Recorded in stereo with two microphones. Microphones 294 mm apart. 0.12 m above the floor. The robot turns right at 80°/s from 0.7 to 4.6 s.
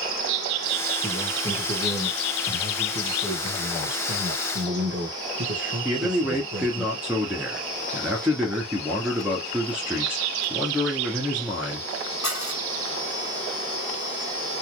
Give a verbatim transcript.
He at any rate did not so dare, and after dinner he wandered about through the streets, wondering within his mind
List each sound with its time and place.
1.0 s a man speaking: 45° right, 2.5 m; by 6.8 s 120° right, 2.5 m
5.8 s a man speaking: 5° right (ahead or behind), 1.8 m
12.2 s dishes clattering: 70° left (ahead or behind), 2.5 m